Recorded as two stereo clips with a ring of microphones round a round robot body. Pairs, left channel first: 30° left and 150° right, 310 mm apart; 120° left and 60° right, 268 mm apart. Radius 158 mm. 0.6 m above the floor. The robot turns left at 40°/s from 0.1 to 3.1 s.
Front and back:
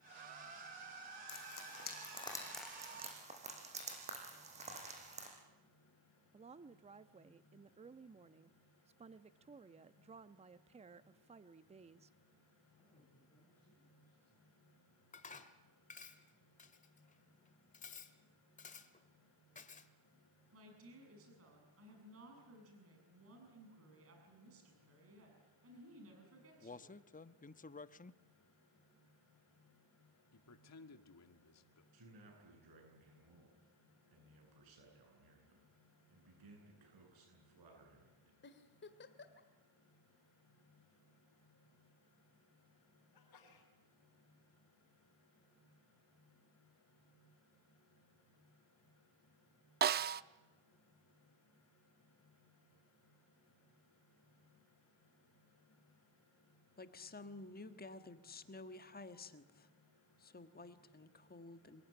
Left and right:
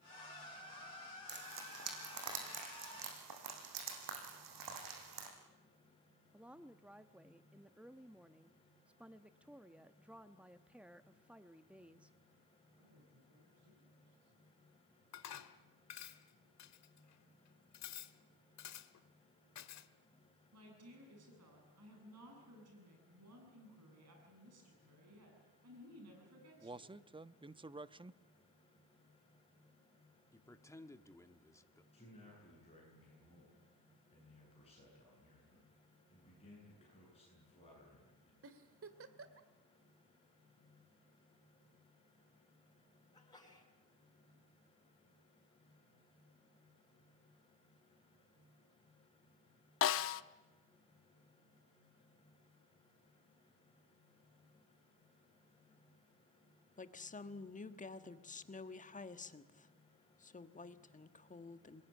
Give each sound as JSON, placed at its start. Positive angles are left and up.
{"t": 1.3, "sound": "frying", "azimuth_deg": -10, "distance_m": 5.5}
{"t": 6.3, "sound": "a woman speaking", "azimuth_deg": -135, "distance_m": 0.6}
{"t": 12.8, "sound": "a man speaking", "azimuth_deg": -55, "distance_m": 7.5}
{"t": 15.1, "sound": "dishes clattering", "azimuth_deg": 95, "distance_m": 1.5}
{"t": 20.5, "sound": "a woman speaking", "azimuth_deg": -105, "distance_m": 7.0}
{"t": 26.6, "sound": "a man speaking", "azimuth_deg": -5, "distance_m": 0.8}
{"t": 30.3, "sound": "a man speaking", "azimuth_deg": 45, "distance_m": 1.6}
{"t": 31.9, "sound": "a man speaking", "azimuth_deg": -170, "distance_m": 9.5}
{"t": 38.4, "sound": "a giggle", "azimuth_deg": -25, "distance_m": 2.0}
{"t": 43.1, "sound": "a sneeze", "azimuth_deg": 45, "distance_m": 7.0}
{"t": 49.8, "sound": "a snare drum", "azimuth_deg": 155, "distance_m": 0.6}
{"t": 56.8, "sound": "a woman speaking", "azimuth_deg": 75, "distance_m": 1.5}